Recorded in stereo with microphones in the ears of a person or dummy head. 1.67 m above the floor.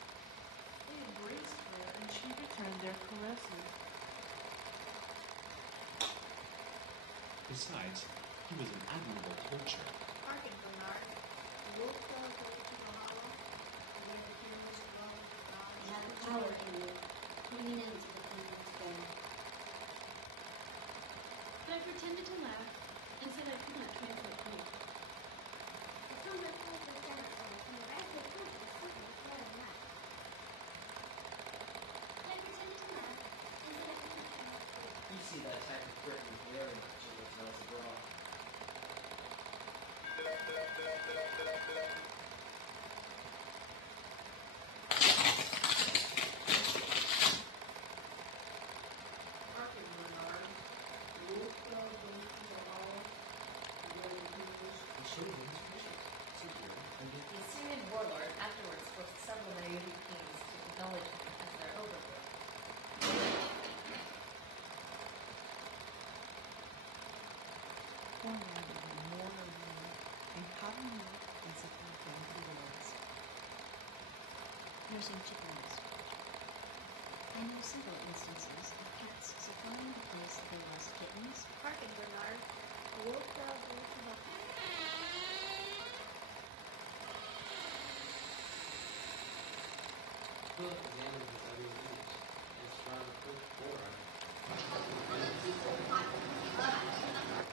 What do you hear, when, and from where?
0.9 s a woman speaking: 65° left (ahead or behind), 2 m; by 3.8 s 60° right (ahead or behind), 0.8 m
6.0 s breaking glass: 55° right (ahead or behind), 3.5 m
7.5 s a man speaking: 50° right (ahead or behind), 1.0 m
10.3 s a woman speaking: 85° left, 1.4 m
15.8 s a woman speaking: 60° right (ahead or behind), 3 m
21.7 s a woman speaking: 70° right (ahead or behind), 1.9 m
26.1 s a woman speaking: 50° left (ahead or behind), 1.6 m
32.2 s a woman speaking: 85° right, 6 m
35.1 s a man speaking: 30° left (ahead or behind), 1.8 m
40.0 s a phone ringing: 35° left (ahead or behind), 1.1 m
44.9 s tearing paper: 20° left (ahead or behind), 0.5 m
49.5 s a woman speaking: 90° right, 4 m
55.0 s a man speaking: 75° right (ahead or behind), 5 m
57.3 s a woman speaking: 10° right (ahead or behind), 3 m
63.0 s a door slam: 55° right (ahead or behind), 2.5 m
68.2 s a woman speaking: 35° right (ahead or behind), 0.9 m
74.9 s a woman speaking: 75° left (ahead or behind), 0.6 m
81.6 s a woman speaking: 35° right (ahead or behind), 1.1 m
84.3 s a squeak: 30° right (ahead or behind), 0.6 m
90.6 s a man speaking: 30° right (ahead or behind), 2 m
94.5 s a bird: 70° right (ahead or behind), 0.7 m